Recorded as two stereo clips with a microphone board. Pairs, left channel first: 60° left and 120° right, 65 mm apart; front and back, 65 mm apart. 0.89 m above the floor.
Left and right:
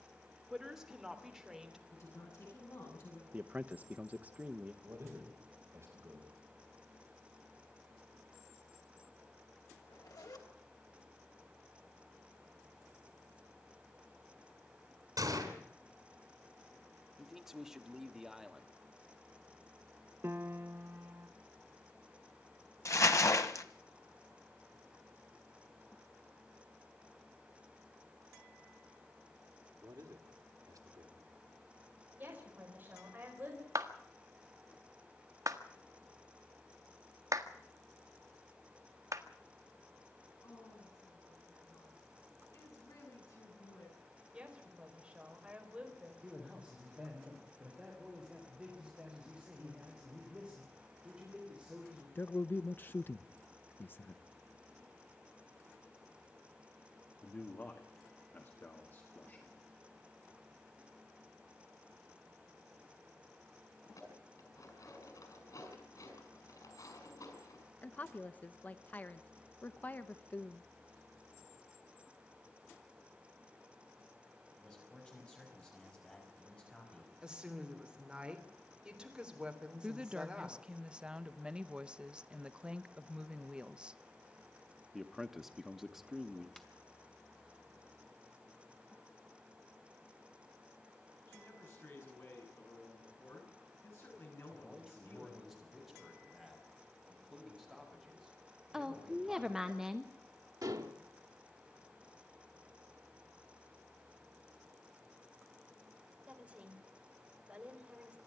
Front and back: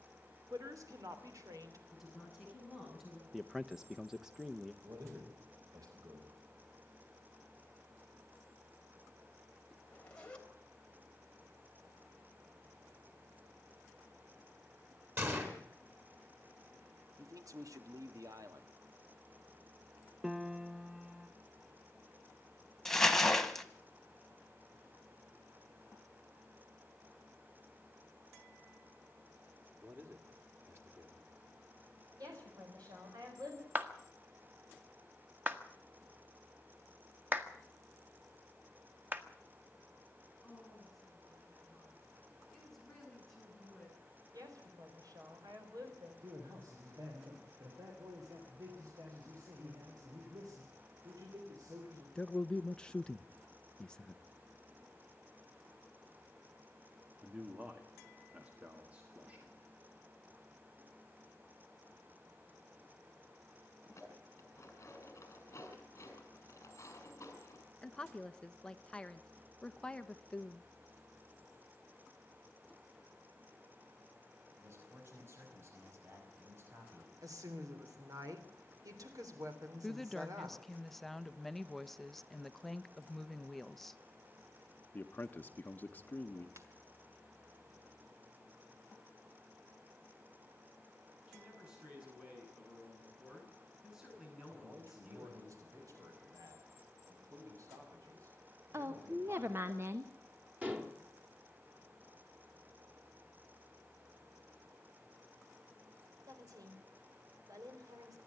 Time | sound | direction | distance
0.5 | a woman speaking | 155° left | 3 m
1.9 | a woman speaking | 90° left | 10 m
3.3 | a man speaking | 110° right | 0.6 m
4.8 | a man speaking | 165° right | 4 m
9.8 | a zipper | 70° left | 3 m
15.2 | a gunshot | 130° right | 3.5 m
17.2 | a man speaking | 155° left | 1.2 m
20.2 | a piano | 100° right | 0.6 m
22.9 | crumpling | 80° left | 1.3 m
29.8 | a man speaking | 135° right | 2.5 m
32.2 | a woman speaking | straight behind | 5 m
33.8 | a clap | 125° right | 1.5 m
40.4 | a woman speaking | 80° left | 10 m
44.3 | a woman speaking | 165° left | 4.5 m
46.2 | a man speaking | 165° left | 4 m
52.1 | a man speaking | 60° left | 0.5 m
57.2 | a man speaking | 115° left | 1.8 m
63.9 | dishes clattering | 40° left | 4.5 m
67.8 | a woman speaking | 55° left | 0.8 m
74.6 | a man speaking | 135° left | 5 m
77.2 | a woman speaking | 160° left | 3.5 m
79.8 | a woman speaking | 80° right | 0.6 m
84.9 | a man speaking | 40° right | 0.8 m
86.6 | a ringtone | 145° left | 2.5 m
91.3 | a man speaking | 100° left | 8.5 m
94.5 | a man speaking | 150° left | 6 m
98.7 | a woman speaking | 165° left | 0.9 m
100.6 | dishes clattering | 120° right | 1.5 m
106.3 | a woman speaking | 170° left | 3 m